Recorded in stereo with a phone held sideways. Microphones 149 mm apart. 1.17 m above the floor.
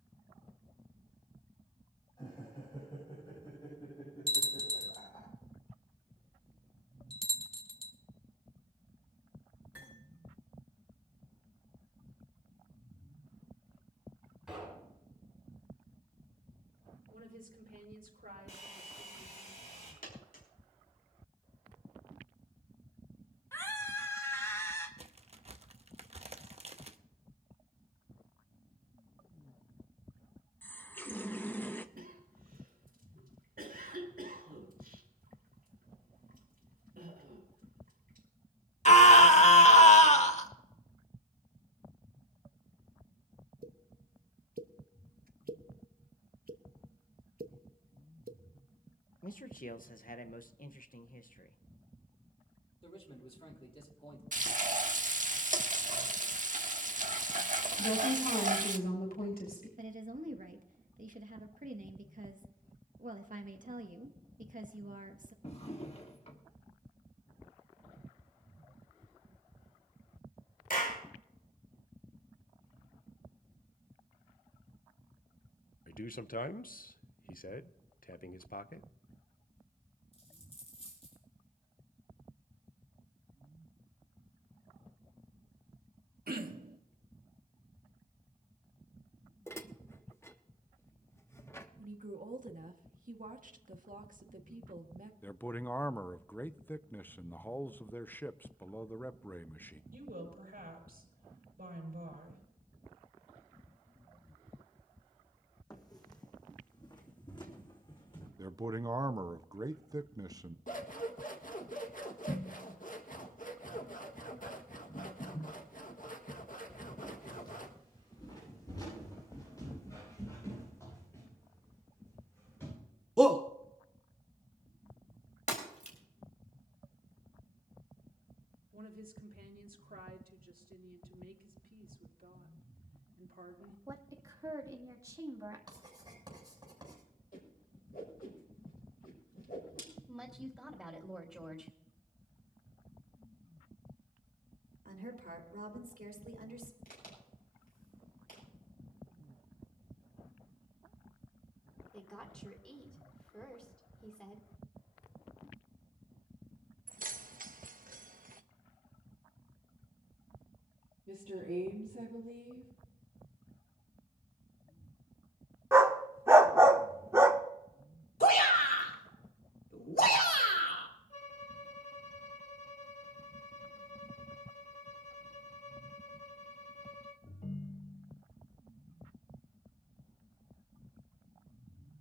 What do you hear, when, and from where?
2.2 s laughter: 30° left (ahead or behind), 8.5 m; by 5.3 s 35° left (ahead or behind), 6.5 m
4.3 s a bell: 40° left (ahead or behind), 1.9 m
9.8 s cutlery clinking: 10° right (ahead or behind), 9 m
14.5 s knocking: 5° right (ahead or behind), 7 m
17.1 s a woman speaking: 80° right, 4.5 m
18.5 s a hair dryer: 50° left (ahead or behind), 10 m
20.0 s a dropped coin: 80° left, 5.5 m
23.5 s a scream: 15° left (ahead or behind), 3 m
25.0 s a crack: 45° right (ahead or behind), 0.8 m
30.6 s a running tap: 10° left (ahead or behind), 0.7 m
31.9 s a cough: 85° right, 5.5 m
38.9 s a scream: 50° left (ahead or behind), 1.6 m
43.6 s a pop: 80° right, 0.8 m
49.2 s a man speaking: 65° left (ahead or behind), 1.0 m
52.8 s a man speaking: 40° left (ahead or behind), 3.5 m
54.3 s frying: 60° right (ahead or behind), 1.1 m
57.8 s a woman speaking: 80° left, 7 m
59.8 s a woman speaking: 65° right (ahead or behind), 1.8 m
65.4 s a drawer: 45° left (ahead or behind), 1.5 m
70.7 s a clap: 75° left (ahead or behind), 4.5 m
75.9 s a man speaking: 70° left (ahead or behind), 0.6 m
80.1 s a dropped coin: 45° left (ahead or behind), 7 m
86.3 s throat clearing: 75° right (ahead or behind), 1.3 m
89.5 s dishes clattering: 20° left (ahead or behind), 1.0 m
91.8 s a woman speaking: 65° right (ahead or behind), 1.6 m
95.2 s a man speaking: 15° left (ahead or behind), 0.5 m
99.9 s a woman speaking: 85° right, 5.5 m
105.7 s footsteps: 25° left (ahead or behind), 2.5 m; by 108.3 s 35° left (ahead or behind), 3.5 m
108.4 s a man speaking: 25° right (ahead or behind), 0.5 m
110.7 s scissors: 60° left (ahead or behind), 1.5 m
116.7 s footsteps: 35° left (ahead or behind), 9.5 m; by 122.7 s 15° left (ahead or behind), 14.5 m
123.2 s a shout: 5° right (ahead or behind), 0.7 m
125.5 s breaking glass: 55° left (ahead or behind), 4 m
128.7 s a woman speaking: 75° right (ahead or behind), 2 m
133.9 s a woman speaking: 25° right (ahead or behind), 2.5 m
135.7 s writing: 25° right (ahead or behind), 7.5 m
137.3 s a whoosh: 70° left (ahead or behind), 6 m
140.1 s a woman speaking: centre (ahead or behind), 2.5 m
144.8 s a woman speaking: 85° right, 4 m
146.8 s a crack: 70° left (ahead or behind), 7.5 m
151.9 s a woman speaking: 5° left (ahead or behind), 2.5 m
156.9 s keys jangling: 70° right (ahead or behind), 0.7 m
161.1 s a woman speaking: 65° right (ahead or behind), 3 m
165.7 s a dog barking: 15° right (ahead or behind), 1.2 m
168.2 s a shout: 80° left, 2.5 m
171.1 s a violin: 50° left (ahead or behind), 1.2 m
177.3 s a ringtone: 60° left (ahead or behind), 0.6 m